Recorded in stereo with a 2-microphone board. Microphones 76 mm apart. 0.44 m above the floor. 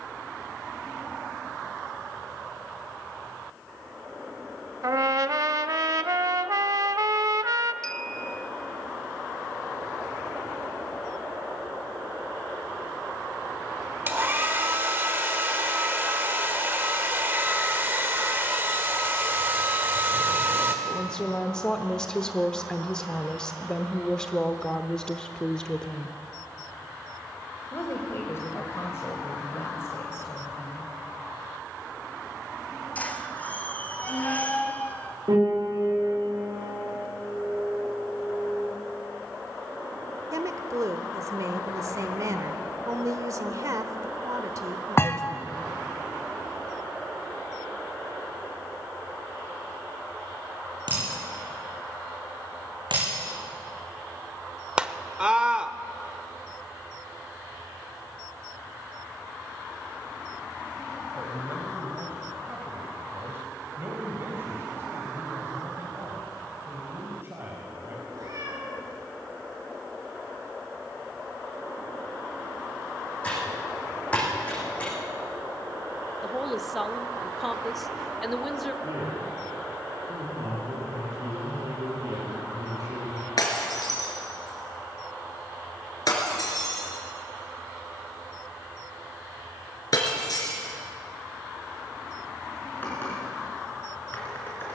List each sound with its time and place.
4.8 s a trumpet: 50° right (ahead or behind), 0.6 m
7.8 s a clink: 5° left (ahead or behind), 0.6 m
14.1 s a hair dryer: 25° right (ahead or behind), 1.6 m
20.9 s a woman speaking: 10° left (ahead or behind), 0.8 m
27.7 s a woman speaking: 35° left (ahead or behind), 2 m
33.0 s a squeak: 20° left (ahead or behind), 1.0 m
35.3 s a piano: 65° right (ahead or behind), 9.5 m
40.3 s a woman speaking: 45° right (ahead or behind), 1.0 m
45.0 s a thud: 35° left (ahead or behind), 0.8 m
50.9 s breaking glass: 85° right, 7 m
54.8 s a scream: 10° right (ahead or behind), 1.0 m
61.1 s a man speaking: 35° right (ahead or behind), 3 m
68.1 s a cat meowing: 50° right (ahead or behind), 8 m
73.2 s typing on a keyboard: 20° left (ahead or behind), 10 m
76.2 s a woman speaking: centre (ahead or behind), 0.8 m
78.8 s a man speaking: 55° right (ahead or behind), 9.5 m
83.4 s breaking glass: 55° left (ahead or behind), 4 m
92.8 s typing on a keyboard: 30° left (ahead or behind), 5 m